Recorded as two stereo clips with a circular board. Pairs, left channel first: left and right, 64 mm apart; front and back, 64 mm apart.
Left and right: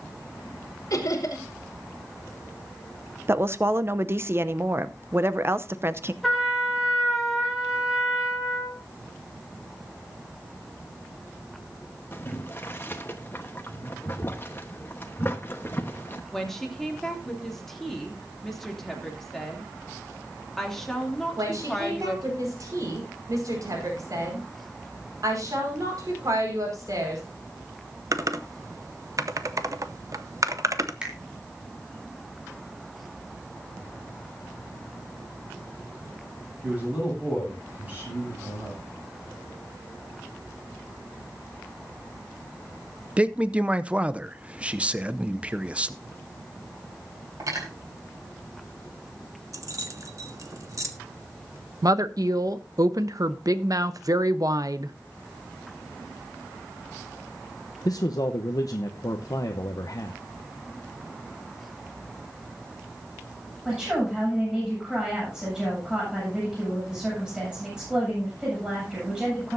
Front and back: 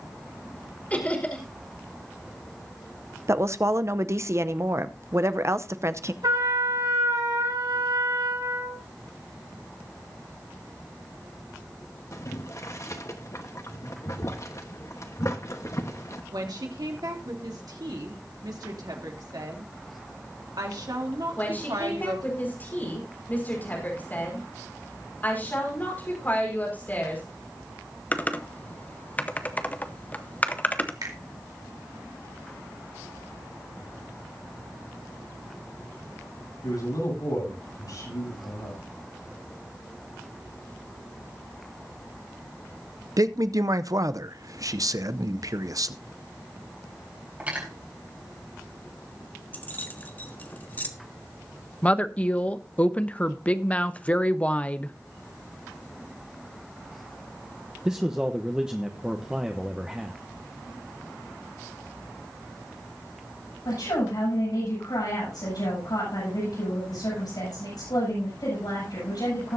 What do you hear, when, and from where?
0.9 s laughter: 65° left, 2 m
3.3 s a woman speaking: 140° right, 0.7 m
6.2 s a trumpet: 175° right, 5.5 m
12.1 s boiling: 35° left, 1.2 m
16.3 s a woman speaking: 175° left, 3 m
21.4 s a woman speaking: 65° right, 5 m
28.1 s typing on a keyboard: 65° right, 0.8 m
31.0 s a finger snap: 165° right, 3 m
36.6 s a man speaking: 25° right, 8.5 m
43.2 s a man speaking: 160° right, 0.6 m
47.4 s cutlery clinking: 115° right, 4 m
49.5 s keys jangling: 65° right, 1.3 m
51.8 s a woman speaking: 70° right, 0.8 m
57.9 s a man speaking: 100° left, 0.9 m
63.6 s a woman speaking: 10° right, 8 m